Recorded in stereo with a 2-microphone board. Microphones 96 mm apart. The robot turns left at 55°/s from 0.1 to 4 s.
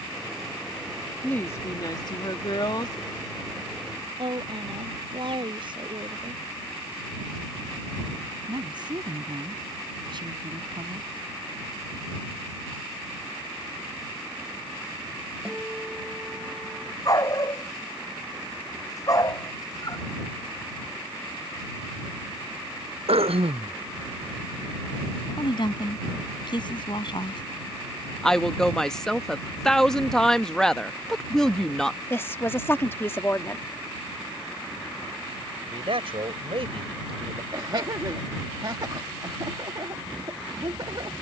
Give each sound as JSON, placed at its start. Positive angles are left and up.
{"t": 1.2, "sound": "a woman speaking", "azimuth_deg": 160}
{"t": 4.2, "sound": "a woman speaking", "side_deg": -55}
{"t": 8.5, "sound": "a woman speaking", "side_deg": -50}
{"t": 15.4, "sound": "a guitar", "side_deg": -10}
{"t": 17.1, "sound": "a dog barking", "side_deg": 40}
{"t": 23.1, "sound": "throat clearing", "side_deg": -85}
{"t": 25.4, "sound": "a woman speaking", "side_deg": 50}
{"t": 28.2, "sound": "a woman speaking", "side_deg": 5}
{"t": 32.1, "sound": "a woman speaking", "side_deg": 25}
{"t": 35.7, "sound": "a man speaking", "side_deg": -70}
{"t": 37.5, "sound": "laughter", "side_deg": -50}